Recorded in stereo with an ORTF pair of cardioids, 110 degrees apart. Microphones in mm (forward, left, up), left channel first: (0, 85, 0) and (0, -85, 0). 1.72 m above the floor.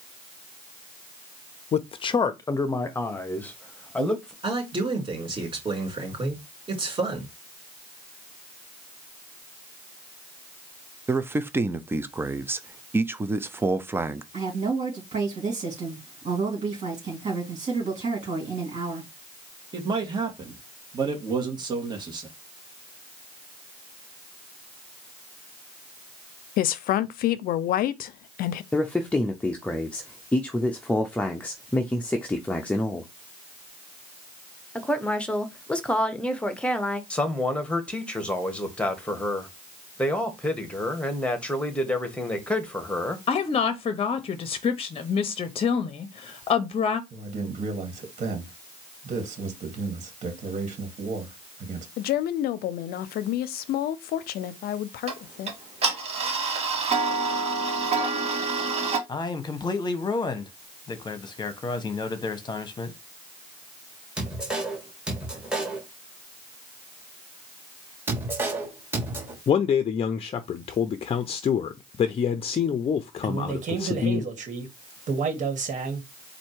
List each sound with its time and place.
1.7 s a man speaking: 40° left, 0.6 m; by 4.3 s 5° left, 1.8 m
4.4 s a man speaking: 30° right, 3.5 m
11.1 s a man speaking: 15° right, 0.6 m
14.3 s a woman speaking: 40° right, 2.5 m
19.7 s a man speaking: 25° right, 1.8 m
26.6 s a woman speaking: 70° left, 0.6 m
28.7 s a man speaking: 10° left, 0.8 m
34.8 s a woman speaking: 5° left, 1.1 m
37.1 s a man speaking: 5° left, 1.5 m
43.3 s a woman speaking: 40° left, 0.8 m
47.1 s a man speaking: 45° right, 2 m
52.0 s a woman speaking: 70° left, 0.6 m
55.1 s ticking: 40° right, 1.8 m
59.1 s a man speaking: 30° left, 1.1 m
64.2 s a man speaking: 5° right, 2.5 m
68.1 s a man speaking: 15° right, 3 m
69.5 s a man speaking: 40° left, 0.6 m
73.2 s a man speaking: 50° right, 2.0 m